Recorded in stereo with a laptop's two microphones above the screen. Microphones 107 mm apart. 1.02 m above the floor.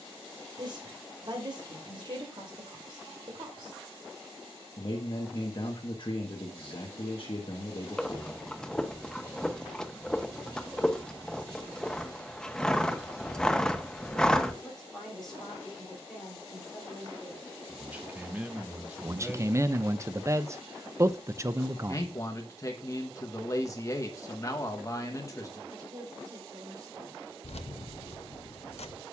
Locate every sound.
0.6 s a woman speaking: 50° right (ahead or behind), 2.5 m
4.8 s a man speaking: 55° left (ahead or behind), 1.1 m
8.0 s breathing: 5° left (ahead or behind), 0.9 m
14.6 s a woman speaking: centre (ahead or behind), 3.5 m
17.7 s a man speaking: 15° right (ahead or behind), 1.0 m
19.0 s a man speaking: 25° right (ahead or behind), 0.6 m
21.9 s a man speaking: 30° left (ahead or behind), 1.0 m
25.7 s a woman speaking: 40° right (ahead or behind), 2 m
27.4 s keys jangling: 75° left (ahead or behind), 0.6 m